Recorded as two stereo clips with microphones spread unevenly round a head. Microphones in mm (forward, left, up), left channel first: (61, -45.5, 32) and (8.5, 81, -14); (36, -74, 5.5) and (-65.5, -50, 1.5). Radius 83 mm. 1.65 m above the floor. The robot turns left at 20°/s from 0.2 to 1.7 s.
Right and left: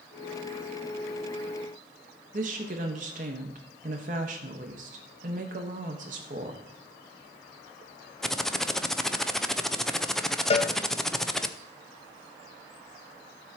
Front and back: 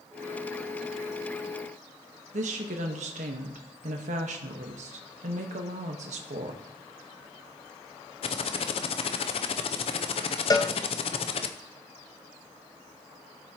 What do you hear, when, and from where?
2.3 s a woman speaking: 155° left, 1.4 m
8.2 s typing on a keyboard: 10° left, 0.6 m
10.5 s a cowbell: 55° right, 0.8 m